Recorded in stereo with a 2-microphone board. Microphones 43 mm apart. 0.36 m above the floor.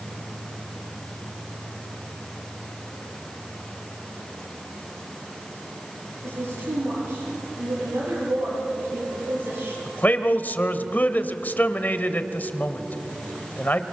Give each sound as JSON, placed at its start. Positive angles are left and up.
{"t": 6.2, "sound": "a woman speaking", "side_deg": -70, "distance_m": 8.5}
{"t": 9.9, "sound": "a man speaking", "side_deg": 40, "distance_m": 1.6}